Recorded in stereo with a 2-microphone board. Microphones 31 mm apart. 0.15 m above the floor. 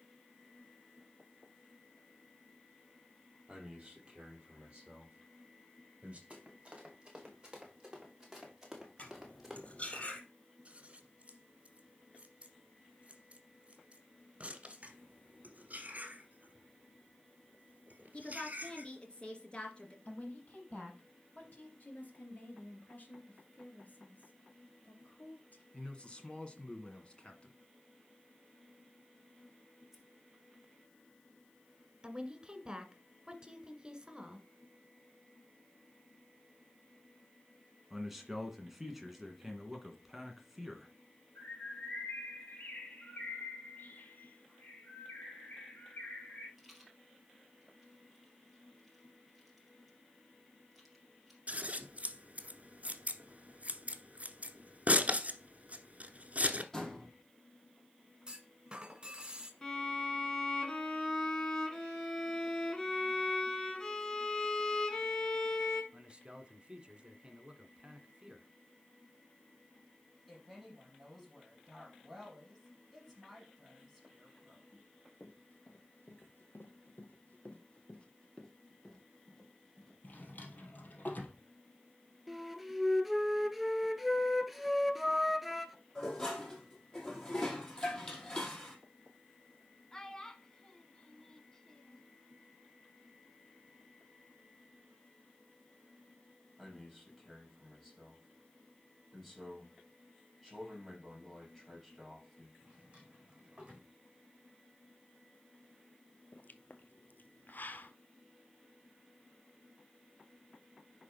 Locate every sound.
3.5 s a man speaking: 25° right (ahead or behind), 4 m; by 6.2 s 40° right (ahead or behind), 3 m
6.3 s running footsteps: 35° right (ahead or behind), 5 m; by 10.0 s 5° right (ahead or behind), 6 m
9.0 s cutlery clinking: 40° left (ahead or behind), 2.5 m
10.7 s scissors: 35° right (ahead or behind), 1.5 m
14.8 s cutlery clinking: 50° right (ahead or behind), 1.7 m
18.1 s a woman speaking: 30° left (ahead or behind), 2.5 m
20.1 s a woman speaking: 55° left (ahead or behind), 5 m
21.8 s a woman speaking: 50° left (ahead or behind), 3.5 m
25.7 s a man speaking: 30° left (ahead or behind), 1.7 m
29.9 s scissors: 15° right (ahead or behind), 6 m
32.0 s a woman speaking: 20° right (ahead or behind), 1.6 m
37.9 s a man speaking: 5° right (ahead or behind), 1.7 m
41.4 s a bird: 65° left (ahead or behind), 1.9 m
46.6 s a rattle: 5° right (ahead or behind), 3 m
51.5 s scissors: 45° right (ahead or behind), 1.1 m
56.7 s a door slam: 5° left (ahead or behind), 3.5 m
58.3 s a clunk: 25° right (ahead or behind), 1.7 m
59.6 s a violin: 15° left (ahead or behind), 1.7 m
65.9 s a man speaking: 30° right (ahead or behind), 1.4 m
70.3 s a woman speaking: 5° right (ahead or behind), 6 m
74.7 s running footsteps: 60° left (ahead or behind), 3 m; by 79.9 s 5° right (ahead or behind), 3.5 m
80.0 s a drawer: 60° left (ahead or behind), 2.5 m
82.3 s a flute: centre (ahead or behind), 0.7 m
86.0 s dishes clattering: 25° left (ahead or behind), 3 m
89.9 s a child speaking: 20° left (ahead or behind), 1.0 m
96.6 s a man speaking: 5° right (ahead or behind), 5.5 m
102.6 s a drawer: 30° right (ahead or behind), 4.5 m
106.3 s a pop: 60° left (ahead or behind), 0.6 m